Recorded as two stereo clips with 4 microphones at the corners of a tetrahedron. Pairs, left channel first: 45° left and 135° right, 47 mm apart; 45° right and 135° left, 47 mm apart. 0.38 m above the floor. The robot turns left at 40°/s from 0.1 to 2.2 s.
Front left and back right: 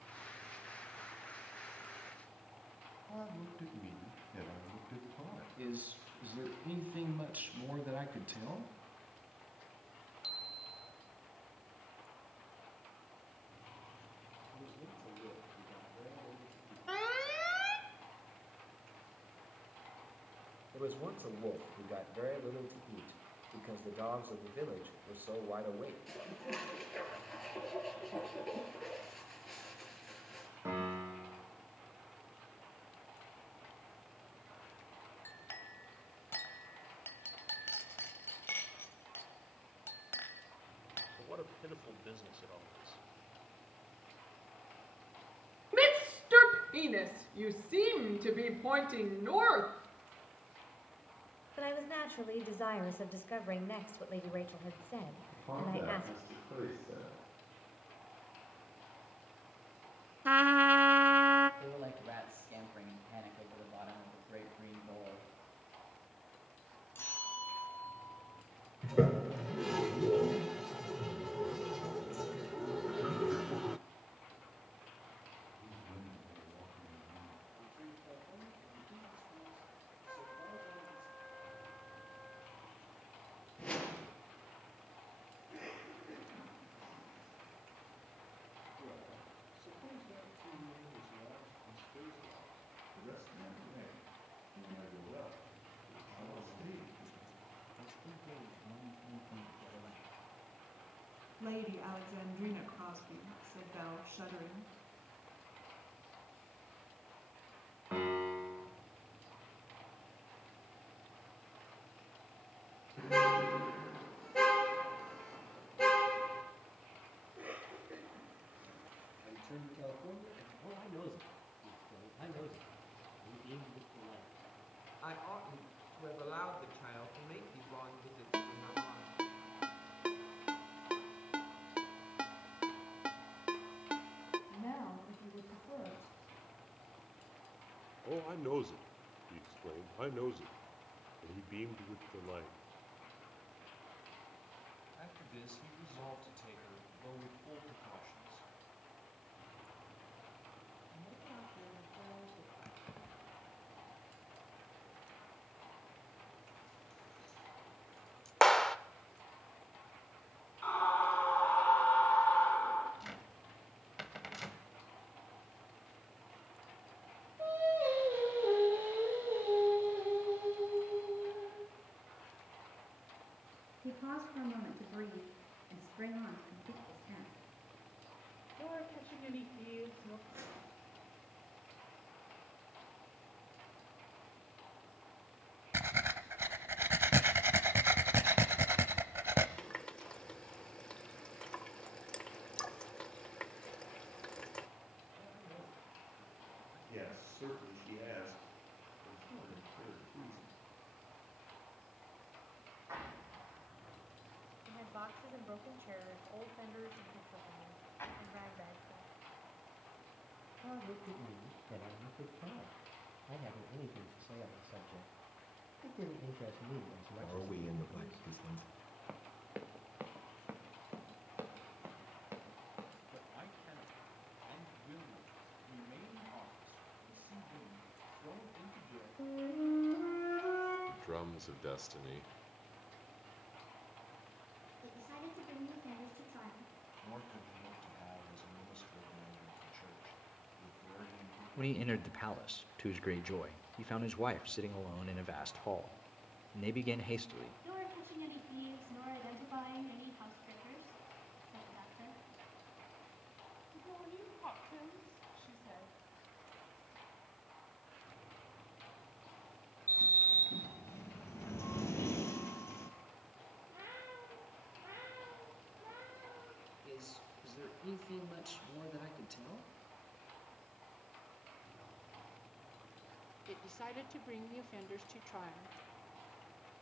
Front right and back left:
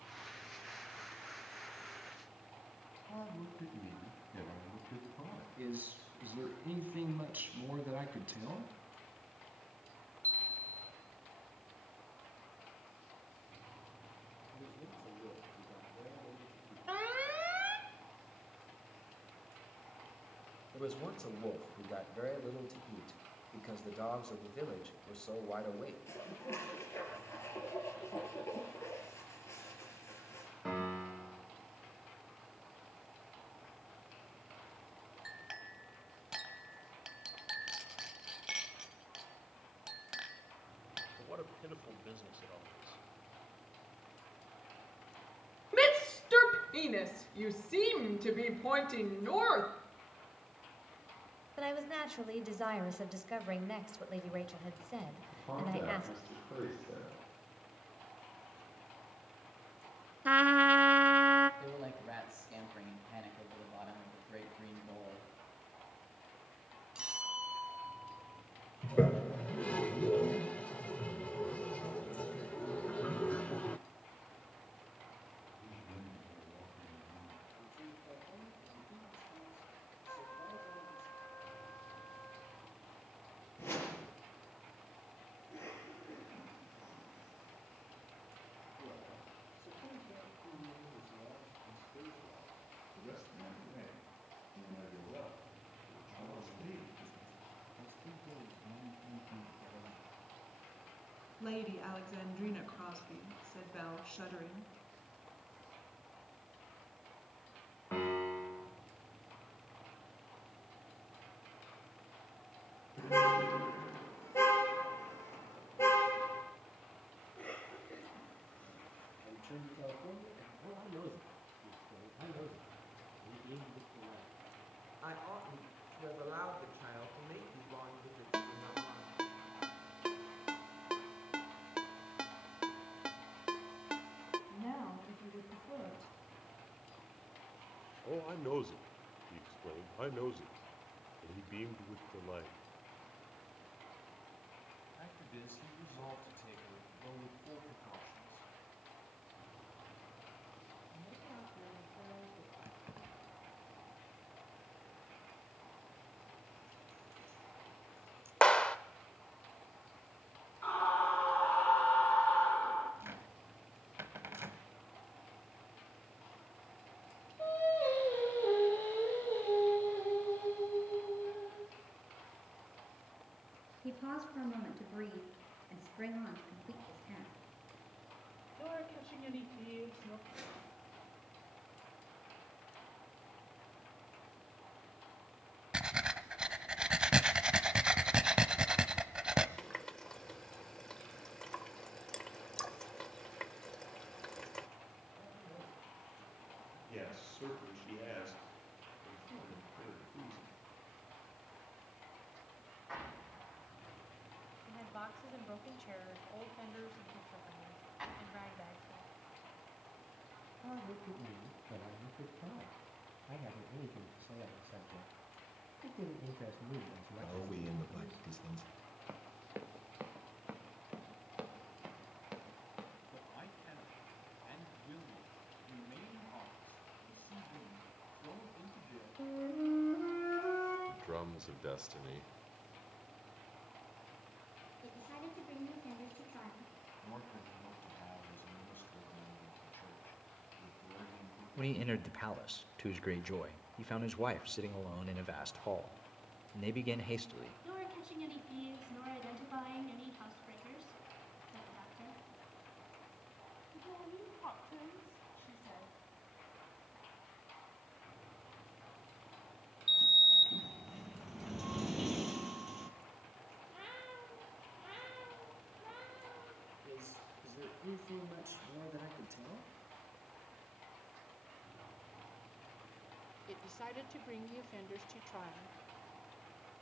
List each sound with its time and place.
3.1 s a man speaking: 20° right, 3 m
5.6 s a man speaking: straight behind, 2.5 m
10.2 s a chime: 55° right, 1.8 m
14.5 s a man speaking: 25° right, 5.5 m
16.9 s an alarm: 120° left, 1.2 m
20.7 s a man speaking: 115° right, 2 m
26.1 s dishes clattering: 40° right, 4.5 m
30.6 s a piano: 125° right, 7 m
35.2 s a clink: 60° left, 1.5 m
41.2 s a man speaking: 175° left, 1.3 m
45.7 s a shout: 110° right, 0.9 m
51.6 s a woman speaking: 60° left, 1.7 m
55.3 s a man speaking: 120° right, 9.5 m
60.2 s a trumpet: 175° right, 0.6 m
61.6 s a man speaking: 150° right, 2.0 m
67.0 s a bell: 65° left, 2.5 m
68.8 s a toilet flushing: 60° right, 0.6 m
75.6 s a man speaking: 130° right, 9 m
77.5 s a man speaking: 75° right, 8 m
80.1 s a trumpet: 25° right, 3 m
83.6 s a whoosh: 20° right, 5.5 m
85.4 s a cough: 55° right, 7.5 m
88.8 s a man speaking: 55° right, 7.5 m
92.9 s a man speaking: 130° right, 7 m
96.1 s a man speaking: 155° left, 2.5 m
101.4 s a woman speaking: 120° right, 4 m
107.9 s a piano: 85° right, 9.5 m
113.0 s a car horn: 30° right, 4 m
117.2 s a cough: 95° right, 2 m
119.2 s a man speaking: 60° right, 7 m
120.6 s a man speaking: 130° left, 2.5 m
125.0 s a woman speaking: 105° left, 5 m
128.3 s a ringtone: 175° right, 0.7 m
134.5 s a woman speaking: 25° left, 3 m
138.0 s a man speaking: 80° right, 0.9 m
144.9 s a man speaking: 15° right, 3 m
150.9 s a woman speaking: 5° right, 4.5 m
152.6 s keys jangling: 120° left, 1.5 m
158.4 s a clap: 20° right, 0.8 m
160.6 s a scream: 5° right, 3 m
163.0 s a cupboard door: 140° left, 1.1 m
167.4 s singing: 95° right, 7.5 m
173.8 s a woman speaking: 145° right, 6 m
178.6 s a woman speaking: 15° left, 1.7 m
180.3 s a whoosh: 145° right, 6 m
185.7 s breathing: 155° right, 0.7 m
189.6 s a running tap: 10° left, 0.6 m
195.2 s a man speaking: 50° right, 7.5 m
196.9 s a man speaking: 125° right, 7 m
202.9 s an explosion: 125° right, 8 m
204.7 s a woman speaking: 130° right, 1.8 m
208.0 s an explosion: 55° left, 3 m
210.6 s a man speaking: 175° left, 1.6 m
217.2 s a man speaking: 15° left, 1.5 m
219.1 s running footsteps: 160° left, 1.8 m; by 222.9 s 145° right, 4 m
223.1 s a man speaking: 90° right, 2.5 m
229.2 s a flute: 25° left, 5 m
230.9 s a man speaking: 130° left, 0.8 m
234.8 s a woman speaking: 100° right, 5.5 m
237.0 s a man speaking: 20° right, 3 m
241.6 s a man speaking: 15° left, 0.8 m
247.6 s a woman speaking: 150° right, 4 m
253.7 s a woman speaking: 15° right, 2 m
259.9 s a sliding door: 50° left, 1.6 m
263.7 s a cat meowing: 145° right, 3.5 m
266.8 s a man speaking: 130° left, 4 m
273.5 s a woman speaking: straight ahead, 0.8 m